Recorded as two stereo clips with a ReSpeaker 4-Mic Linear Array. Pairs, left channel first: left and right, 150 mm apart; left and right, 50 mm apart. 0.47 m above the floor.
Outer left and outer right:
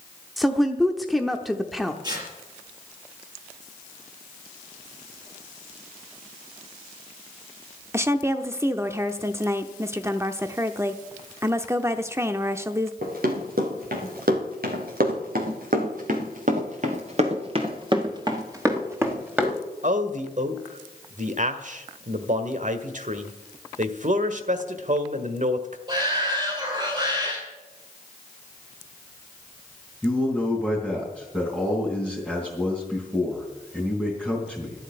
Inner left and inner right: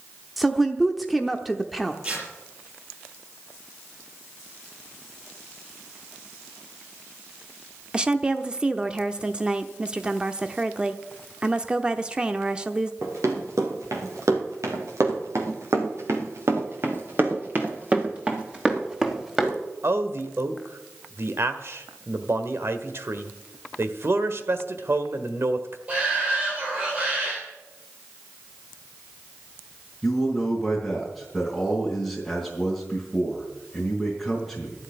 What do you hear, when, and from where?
0.4 s a woman speaking: centre (ahead or behind), 0.8 m
2.0 s tearing paper: 30° right (ahead or behind), 5 m
7.9 s a woman speaking: 20° right (ahead or behind), 0.7 m
13.0 s running footsteps: 80° right, 5.5 m; by 19.6 s 10° right (ahead or behind), 4 m
19.8 s a man speaking: 55° right (ahead or behind), 1.4 m
25.9 s a shout: 30° right (ahead or behind), 2 m
30.0 s a man speaking: 5° right (ahead or behind), 3 m